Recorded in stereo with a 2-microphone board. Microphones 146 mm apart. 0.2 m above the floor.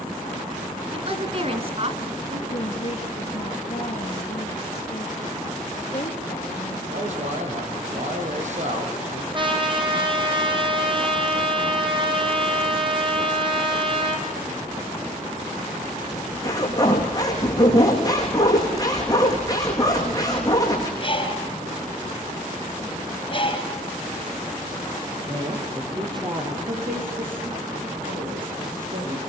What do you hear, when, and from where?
0.9 s a woman speaking: 40° right (ahead or behind), 2.5 m
2.5 s a woman speaking: 45° left (ahead or behind), 3.5 m
6.9 s a man speaking: 55° right (ahead or behind), 7 m
9.3 s a trumpet: 35° right (ahead or behind), 4.5 m
16.1 s a zipper: 25° left (ahead or behind), 7 m
21.0 s a bird: 35° left (ahead or behind), 4 m
25.2 s a woman speaking: 35° right (ahead or behind), 6.5 m
26.7 s a woman speaking: 70° right (ahead or behind), 7.5 m